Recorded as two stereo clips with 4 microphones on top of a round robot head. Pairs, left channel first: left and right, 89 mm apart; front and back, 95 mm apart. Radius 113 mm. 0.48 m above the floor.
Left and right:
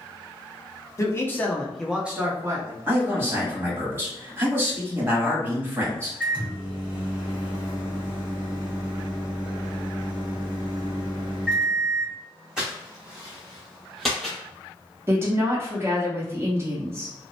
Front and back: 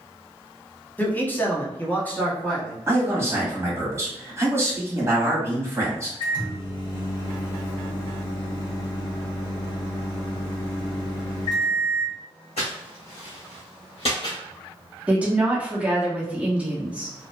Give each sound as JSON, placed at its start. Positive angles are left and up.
{"t": 1.0, "sound": "a man speaking", "azimuth_deg": 60, "distance_m": 1.0}
{"t": 2.9, "sound": "a man speaking", "azimuth_deg": -140, "distance_m": 1.4}
{"t": 6.2, "sound": "a microwave", "azimuth_deg": -10, "distance_m": 1.6}
{"t": 12.6, "sound": "footsteps", "azimuth_deg": -10, "distance_m": 1.4}
{"t": 15.1, "sound": "a woman speaking", "azimuth_deg": -115, "distance_m": 0.8}